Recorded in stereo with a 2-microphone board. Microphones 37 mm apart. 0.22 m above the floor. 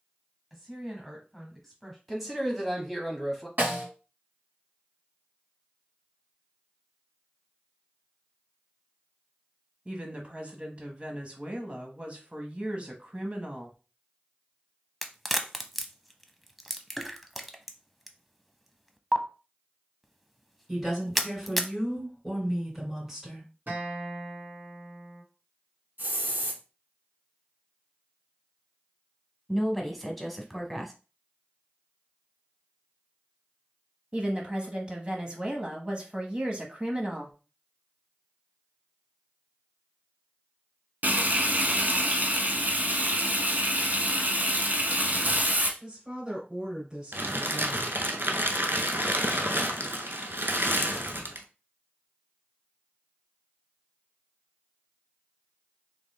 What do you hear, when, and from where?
0.5 s a woman speaking: centre (ahead or behind), 1.5 m
2.1 s a man speaking: 5° right (ahead or behind), 1.2 m
3.6 s a snare drum: 60° right (ahead or behind), 3 m
9.8 s a woman speaking: 35° right (ahead or behind), 1.1 m
15.0 s a crack: 5° right (ahead or behind), 0.5 m
20.7 s a woman speaking: 10° right (ahead or behind), 2.5 m
23.7 s a guitar: 55° right (ahead or behind), 2.5 m
26.0 s a hiss: 60° right (ahead or behind), 1.3 m
29.5 s a woman speaking: centre (ahead or behind), 1.1 m
34.1 s a woman speaking: 30° right (ahead or behind), 1.0 m
41.0 s frying: 55° right (ahead or behind), 0.8 m
45.8 s a woman speaking: 30° right (ahead or behind), 2.5 m
47.1 s crumpling: 75° right (ahead or behind), 0.8 m